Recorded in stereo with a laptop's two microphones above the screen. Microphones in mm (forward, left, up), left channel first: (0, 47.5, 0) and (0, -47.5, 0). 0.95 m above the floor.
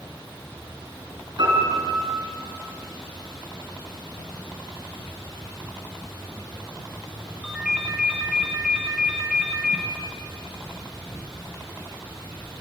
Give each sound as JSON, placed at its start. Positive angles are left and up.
{"t": 1.4, "sound": "a piano", "side_deg": -55, "distance_m": 4.0}
{"t": 7.4, "sound": "a ringtone", "side_deg": -5, "distance_m": 0.9}